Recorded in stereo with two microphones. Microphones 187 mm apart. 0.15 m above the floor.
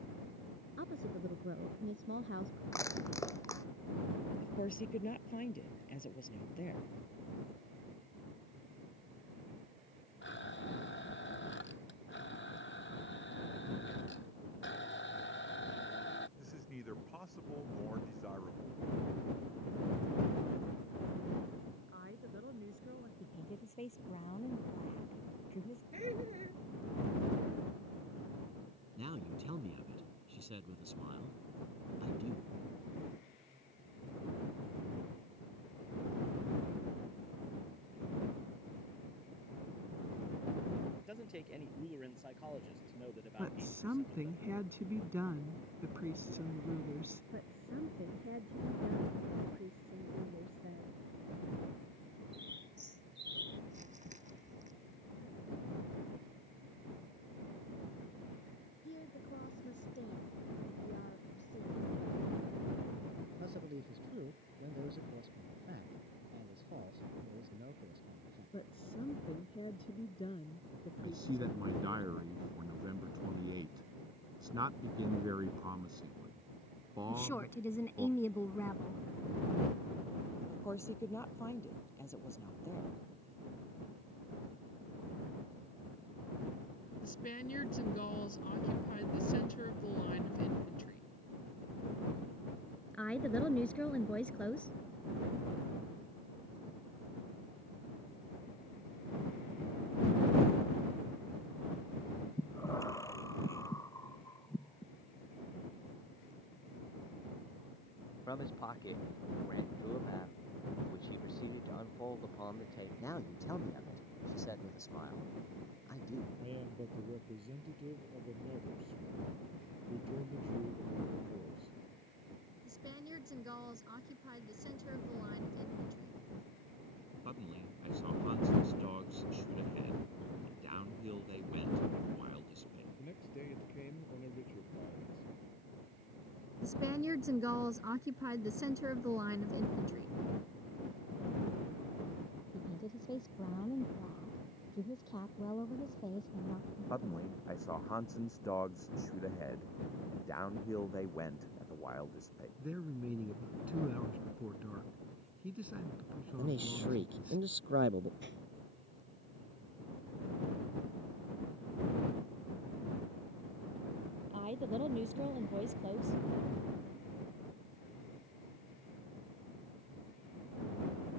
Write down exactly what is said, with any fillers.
Opposite the little grove hung a small house carved with paper. Of course, he could not find it, as it was not there. This is neither possible nor desirable. I, the little newsgirl, he painted his face brown and black, drew his... Now you tell me of it, she said with a smile. I do. It doesn't take any ruler-in psychologist to know that about... But something had to be done, the priests and the rulers. But something had to be done, the priests and the rulers said. Here the cross must stand. We are forsaken. Thus, a belief is true when there is a corresponding fact, and is false when there is no corresponding fact. But something had to be done. I see that in my diary for November twenty-eighth. It's not beginning very promisingly. Fog, in short, it is an amiable rabble. Of course, he could not find it, as it was not there. The Spaniards and Gauls occupied the center of the line of infantry. I, the little newsgirl in boy's clothes. From his pocket, he ran through a map, which he proceeded to unfold upon the table. Now you tell me of it, she said with a smile. I do. I am but the representative of a nobles, return the Jew the Roman wars. The Spaniards and Gauls occupied the center of the line of infantry. Suddenly, I saw Hans's dogs shoot ahead, and downhill they went in wild despair. The next day it came on a richer prize. The Spaniards and Gauls occupied the center of the line of infantry. He painted his face brown and black, drew his cap well over his face, and walked. Suddenly, I saw Hanssen's dogs shoot ahead. Downhill they went at the wildest pace. There remaining about two hours before dark, he decided to push on. Then a shriek, indescribable. I, the little newsgirl in boy's clothes.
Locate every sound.
0.8 s a woman speaking: 75° right (ahead or behind)
2.7 s crushing: 15° left (ahead or behind)
4.4 s a woman speaking: 45° left (ahead or behind)
10.2 s a blender: 70° left (ahead or behind)
16.4 s a man speaking: centre (ahead or behind)
21.9 s a woman speaking: 80° right
23.2 s a woman speaking: 35° left (ahead or behind)
25.9 s laughter: 35° right (ahead or behind)
29.0 s a man speaking: 30° right (ahead or behind)
41.1 s a man speaking: 5° right (ahead or behind)
43.4 s a woman speaking: 10° right (ahead or behind)
47.3 s a woman speaking: 80° right
52.3 s a bird: 60° right (ahead or behind)
53.7 s crumpling: 40° right (ahead or behind)
58.8 s a woman speaking: 70° left (ahead or behind)
63.4 s a man speaking: 55° right (ahead or behind)
68.5 s a woman speaking: 30° left (ahead or behind)
71.0 s a man speaking: 20° right (ahead or behind)
77.1 s a woman speaking: 10° left (ahead or behind)
80.5 s a woman speaking: 15° left (ahead or behind)
87.0 s a woman speaking: 45° left (ahead or behind)
92.9 s a woman speaking: 5° left (ahead or behind)
102.4 s breathing: 15° left (ahead or behind)
108.3 s a man speaking: 20° left (ahead or behind)
113.0 s a man speaking: 15° left (ahead or behind)
116.4 s a man speaking: 30° right (ahead or behind)
122.7 s a woman speaking: 20° right (ahead or behind)
127.2 s a man speaking: 35° right (ahead or behind)
133.0 s a man speaking: 50° left (ahead or behind)
136.6 s a woman speaking: 15° right (ahead or behind)
142.5 s a woman speaking: 20° left (ahead or behind)
146.9 s a man speaking: 15° left (ahead or behind)
152.6 s a man speaking: 5° right (ahead or behind)
156.4 s a man speaking: 75° right (ahead or behind)
158.2 s a whoosh: 70° right (ahead or behind)
164.3 s a woman speaking: 35° right (ahead or behind)